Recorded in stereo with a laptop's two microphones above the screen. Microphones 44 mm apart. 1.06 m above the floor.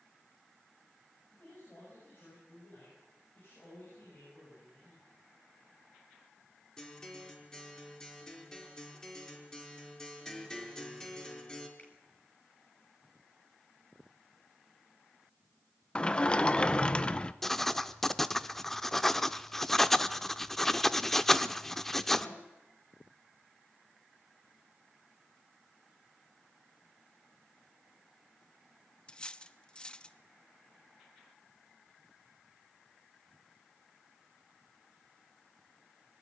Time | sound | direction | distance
1.3 | a man speaking | 45° left (ahead or behind) | 9 m
6.8 | a guitar | 10° left (ahead or behind) | 4.5 m
11.8 | a finger snap | 25° left (ahead or behind) | 4.5 m
15.9 | a sliding door | 25° left (ahead or behind) | 0.6 m
17.4 | writing | 5° left (ahead or behind) | 0.7 m
22.2 | a snare drum | 40° left (ahead or behind) | 7.5 m
29.1 | cutlery clinking | 20° left (ahead or behind) | 0.5 m